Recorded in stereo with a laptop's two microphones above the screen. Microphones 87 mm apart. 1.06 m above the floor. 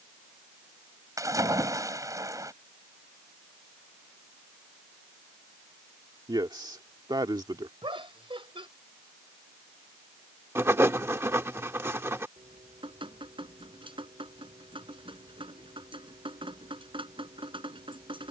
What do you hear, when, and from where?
1.2 s a splash: 40° right (ahead or behind)
6.3 s a man speaking: 55° right (ahead or behind)
7.8 s laughter: 80° right
10.6 s writing: 30° right (ahead or behind)
12.4 s dripping: 75° right (ahead or behind)